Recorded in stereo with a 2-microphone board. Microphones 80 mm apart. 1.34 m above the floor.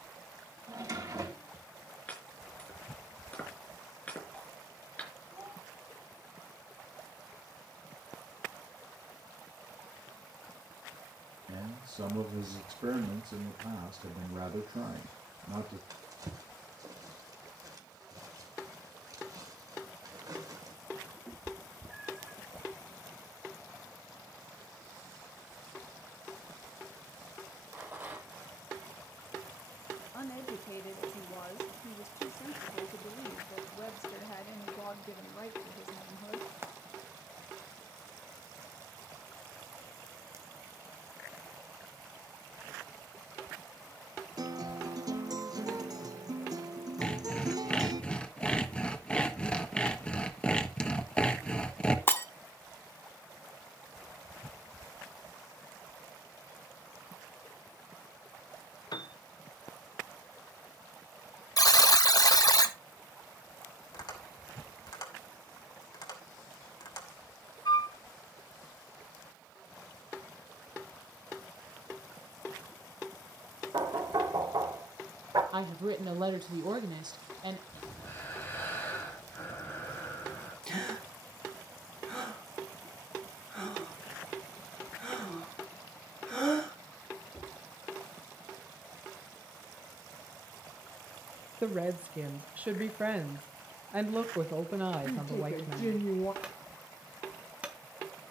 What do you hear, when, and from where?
0.7 s a drawer: 50° right (ahead or behind), 2.5 m
2.1 s chopping: 20° left (ahead or behind), 4.5 m
5.3 s a child speaking: 40° right (ahead or behind), 5 m
11.5 s a man speaking: 80° right, 2.0 m
15.9 s a drawer: 50° right (ahead or behind), 2.5 m
21.3 s a cat meowing: 5° right (ahead or behind), 0.9 m
27.7 s a rattle: 20° right (ahead or behind), 6.5 m
30.1 s a woman speaking: 35° left (ahead or behind), 1.1 m
36.6 s frying: 35° right (ahead or behind), 1.5 m
44.4 s a guitar: 55° right (ahead or behind), 1.0 m
47.0 s sawing: 15° left (ahead or behind), 1.2 m
52.1 s breaking glass: 30° left (ahead or behind), 1.0 m
58.9 s a piano: 70° left (ahead or behind), 0.5 m
61.6 s a buzzer: 55° left (ahead or behind), 1.0 m
63.9 s tapping: 70° left (ahead or behind), 2.5 m
67.7 s a flute: 70° left (ahead or behind), 1.2 m
73.7 s knocking: 75° right (ahead or behind), 3 m
75.5 s a woman speaking: 70° right (ahead or behind), 1.3 m
77.7 s breathing: 30° left (ahead or behind), 6 m
80.6 s a gasp: 10° left (ahead or behind), 7 m
87.3 s a thud: 30° left (ahead or behind), 8.5 m
91.6 s a woman speaking: 20° right (ahead or behind), 1.1 m
95.0 s a woman speaking: 40° left (ahead or behind), 1.2 m
96.4 s a clunk: 15° right (ahead or behind), 1.8 m